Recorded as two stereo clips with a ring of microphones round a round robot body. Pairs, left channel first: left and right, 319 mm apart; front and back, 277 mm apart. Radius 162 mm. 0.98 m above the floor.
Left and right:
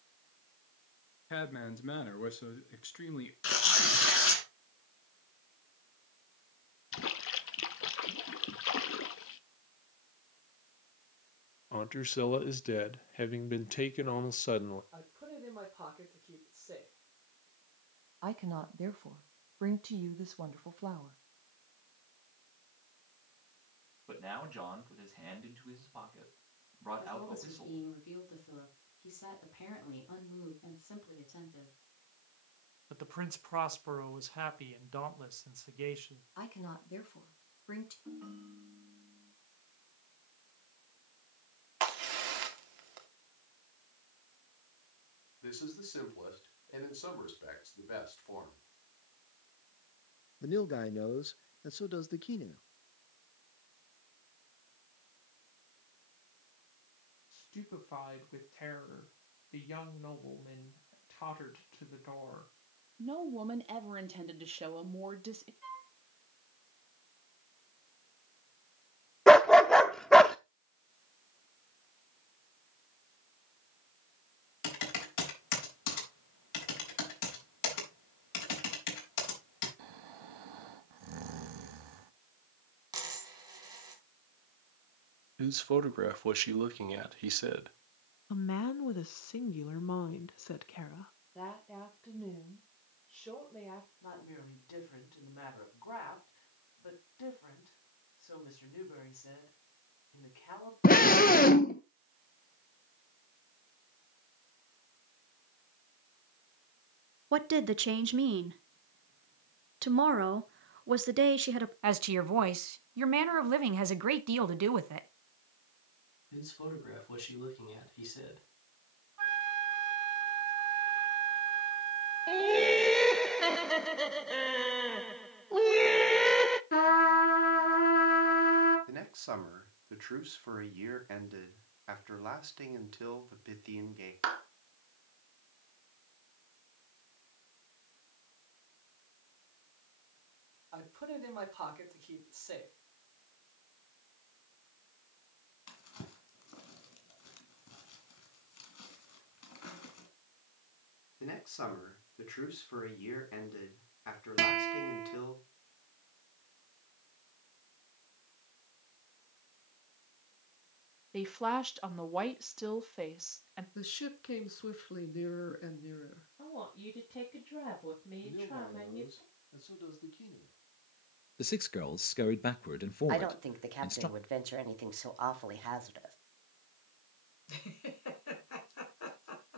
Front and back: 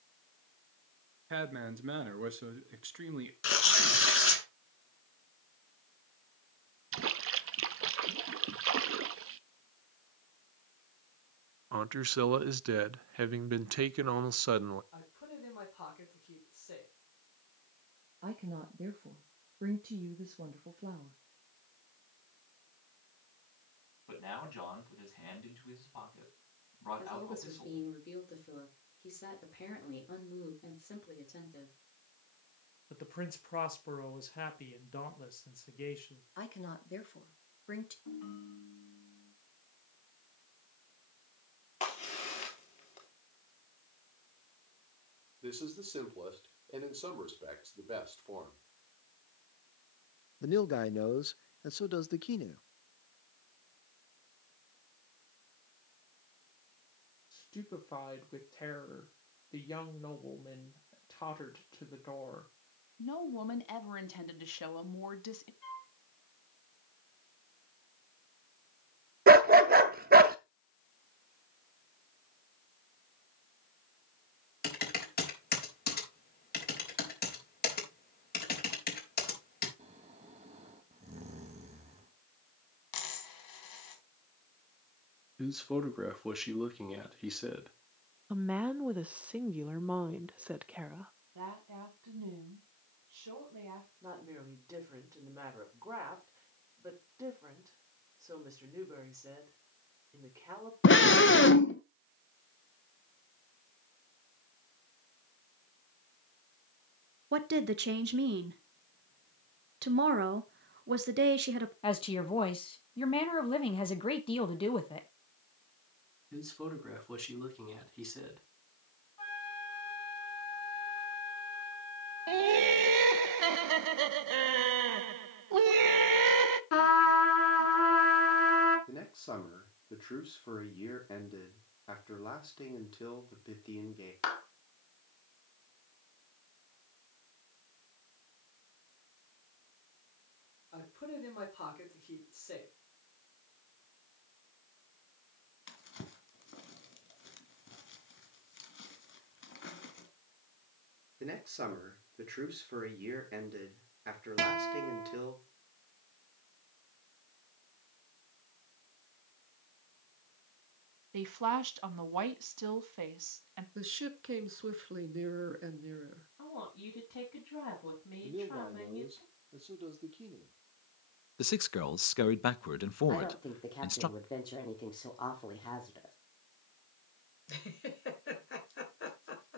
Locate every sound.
1.3 s a man speaking: 140° left, 1.4 m
3.4 s tearing paper: 40° left, 2 m
6.9 s a splash: 140° left, 0.5 m
11.7 s a man speaking: 155° left, 0.6 m
14.9 s a man speaking: 10° right, 3.5 m
18.2 s a woman speaking: 115° right, 0.9 m
24.1 s a man speaking: 5° right, 7.5 m
27.0 s a woman speaking: 55° left, 4 m
32.9 s a man speaking: 60° right, 1.5 m
36.4 s a woman speaking: 45° left, 2.5 m
38.0 s a ringtone: straight ahead, 7 m
41.8 s a crack: 70° right, 2.5 m
45.4 s a man speaking: 110° left, 4.5 m
50.4 s a man speaking: 40° left, 0.5 m
57.3 s a woman speaking: 75° left, 1.9 m
63.0 s a woman speaking: 20° right, 1.6 m
65.6 s a flute: straight ahead, 8 m
69.3 s a dog barking: 175° left, 0.5 m
74.6 s typing on a keyboard: 55° left, 4.5 m
79.8 s snoring: 110° right, 0.9 m
82.9 s a dropped coin: 10° right, 4 m
85.4 s a man speaking: 90° right, 1.1 m
88.3 s a woman speaking: 95° left, 0.6 m
91.3 s a woman speaking: 175° left, 3.5 m
94.0 s a woman speaking: 100° left, 4 m
100.8 s a scream: 35° left, 0.6 m
107.3 s a woman speaking: 135° right, 0.9 m
111.8 s a woman speaking: 70° right, 1.2 m
116.3 s a man speaking: 90° left, 6 m
119.2 s a flute: 70° right, 1.3 m
122.3 s laughter: straight behind, 0.5 m
126.7 s a trumpet: 30° left, 1.7 m
128.9 s a man speaking: 75° right, 2.5 m
134.2 s a clap: 35° right, 2 m
140.7 s a man speaking: 65° right, 4.5 m
145.7 s a drawer: 45° left, 2.5 m
151.2 s a man speaking: 125° left, 4 m
154.4 s a guitar: 140° right, 1.6 m
161.1 s a woman speaking: straight behind, 1.3 m
163.8 s a woman speaking: 140° left, 1.9 m
166.4 s a woman speaking: 20° left, 5 m
168.2 s a man speaking: 110° left, 2.5 m
171.4 s a man speaking: 30° left, 0.7 m
173.1 s a woman speaking: 75° right, 1.8 m
177.5 s a giggle: 45° left, 3 m